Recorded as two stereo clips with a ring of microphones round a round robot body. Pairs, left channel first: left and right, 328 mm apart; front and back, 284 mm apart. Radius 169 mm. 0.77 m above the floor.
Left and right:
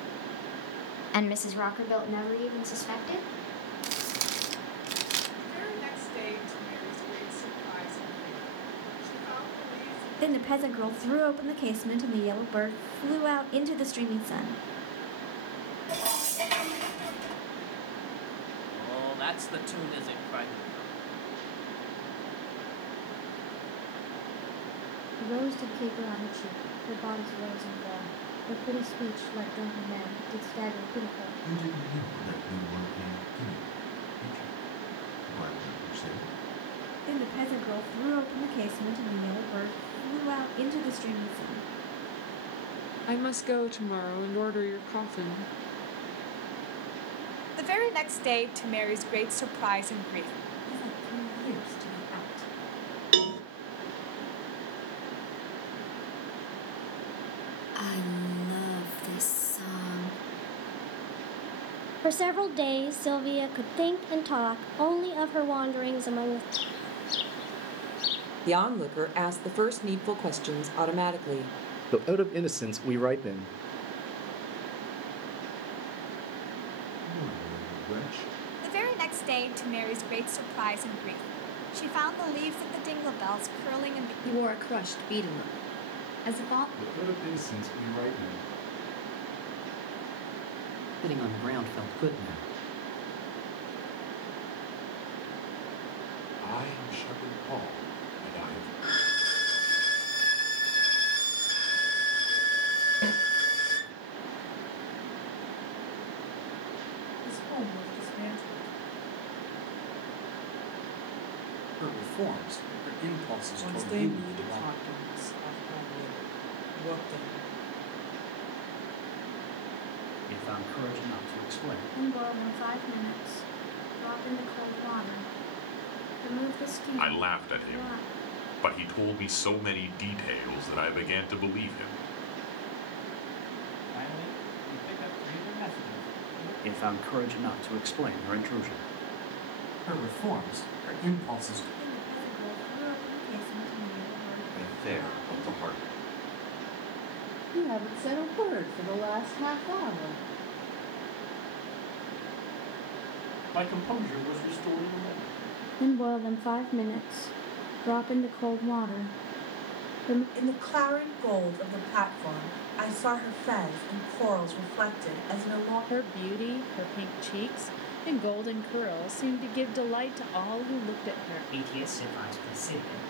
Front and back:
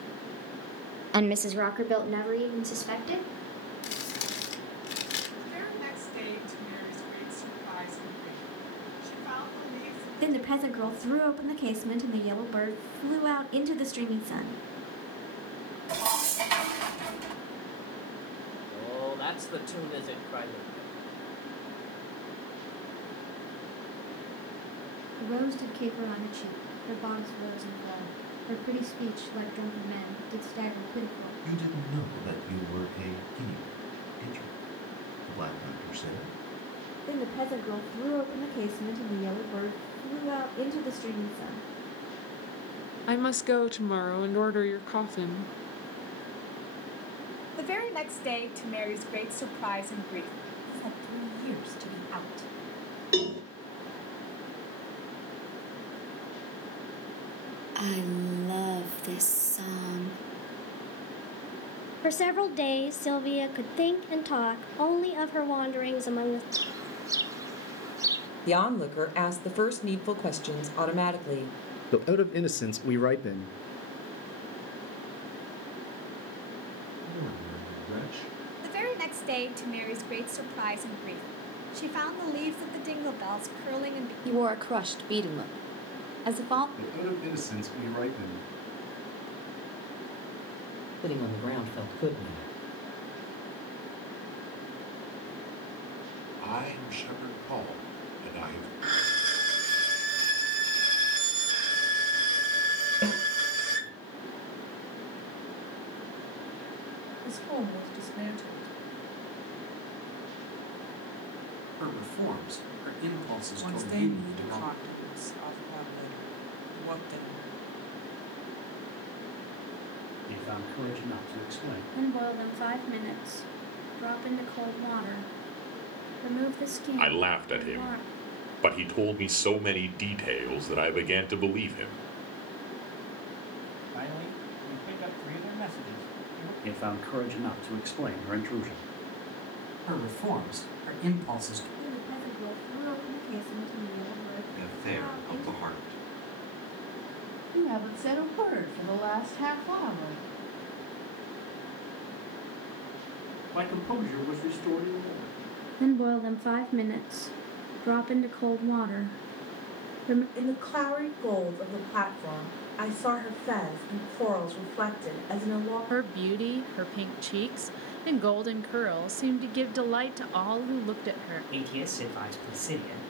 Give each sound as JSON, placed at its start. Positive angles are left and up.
{"t": 1.1, "sound": "a woman speaking", "azimuth_deg": 105, "distance_m": 0.6}
{"t": 3.8, "sound": "crumpling", "azimuth_deg": -55, "distance_m": 0.9}
{"t": 5.4, "sound": "a woman speaking", "azimuth_deg": -150, "distance_m": 4.0}
{"t": 10.2, "sound": "a woman speaking", "azimuth_deg": -135, "distance_m": 1.3}
{"t": 15.9, "sound": "dishes clattering", "azimuth_deg": -160, "distance_m": 1.0}
{"t": 18.7, "sound": "a man speaking", "azimuth_deg": -75, "distance_m": 1.5}
{"t": 25.2, "sound": "a woman speaking", "azimuth_deg": -170, "distance_m": 1.2}
{"t": 31.4, "sound": "a man speaking", "azimuth_deg": 125, "distance_m": 3.5}
{"t": 37.1, "sound": "a woman speaking", "azimuth_deg": -75, "distance_m": 1.3}
{"t": 43.1, "sound": "a woman speaking", "azimuth_deg": 40, "distance_m": 0.6}
{"t": 47.6, "sound": "a woman speaking", "azimuth_deg": -85, "distance_m": 0.9}
{"t": 50.7, "sound": "a woman speaking", "azimuth_deg": 150, "distance_m": 4.0}
{"t": 53.1, "sound": "a cowbell", "azimuth_deg": -100, "distance_m": 1.6}
{"t": 57.8, "sound": "a woman speaking", "azimuth_deg": 120, "distance_m": 1.1}
{"t": 62.0, "sound": "a woman speaking", "azimuth_deg": -30, "distance_m": 0.7}
{"t": 66.5, "sound": "a bird", "azimuth_deg": 100, "distance_m": 0.7}
{"t": 68.5, "sound": "a woman speaking", "azimuth_deg": -40, "distance_m": 1.1}
{"t": 71.9, "sound": "a man speaking", "azimuth_deg": 0, "distance_m": 0.7}
{"t": 77.0, "sound": "a man speaking", "azimuth_deg": -125, "distance_m": 1.9}
{"t": 78.6, "sound": "a woman speaking", "azimuth_deg": -125, "distance_m": 1.0}
{"t": 84.2, "sound": "a woman speaking", "azimuth_deg": 125, "distance_m": 1.0}
{"t": 86.8, "sound": "a man speaking", "azimuth_deg": 125, "distance_m": 4.5}
{"t": 91.0, "sound": "a man speaking", "azimuth_deg": -65, "distance_m": 1.5}
{"t": 96.4, "sound": "a man speaking", "azimuth_deg": 160, "distance_m": 3.5}
{"t": 98.8, "sound": "a violin", "azimuth_deg": 170, "distance_m": 3.5}
{"t": 103.0, "sound": "a snare drum", "azimuth_deg": 115, "distance_m": 4.5}
{"t": 107.2, "sound": "a woman speaking", "azimuth_deg": 130, "distance_m": 3.5}
{"t": 111.8, "sound": "a man speaking", "azimuth_deg": -150, "distance_m": 2.0}
{"t": 113.6, "sound": "a woman speaking", "azimuth_deg": -160, "distance_m": 1.8}
{"t": 120.3, "sound": "a man speaking", "azimuth_deg": -110, "distance_m": 2.0}
{"t": 122.0, "sound": "a woman speaking", "azimuth_deg": 130, "distance_m": 1.6}
{"t": 127.0, "sound": "a man speaking", "azimuth_deg": 120, "distance_m": 1.5}
{"t": 133.9, "sound": "a man speaking", "azimuth_deg": 130, "distance_m": 5.0}
{"t": 136.6, "sound": "a man speaking", "azimuth_deg": -100, "distance_m": 1.6}
{"t": 139.9, "sound": "a man speaking", "azimuth_deg": 175, "distance_m": 5.0}
{"t": 141.8, "sound": "a woman speaking", "azimuth_deg": -135, "distance_m": 3.5}
{"t": 144.5, "sound": "a man speaking", "azimuth_deg": 180, "distance_m": 3.5}
{"t": 147.5, "sound": "a woman speaking", "azimuth_deg": -165, "distance_m": 1.2}
{"t": 153.5, "sound": "a man speaking", "azimuth_deg": -115, "distance_m": 4.5}
{"t": 155.8, "sound": "a woman speaking", "azimuth_deg": 160, "distance_m": 1.0}
{"t": 160.3, "sound": "a woman speaking", "azimuth_deg": -85, "distance_m": 3.0}
{"t": 165.9, "sound": "a woman speaking", "azimuth_deg": 150, "distance_m": 0.6}
{"t": 171.5, "sound": "a man speaking", "azimuth_deg": 140, "distance_m": 4.0}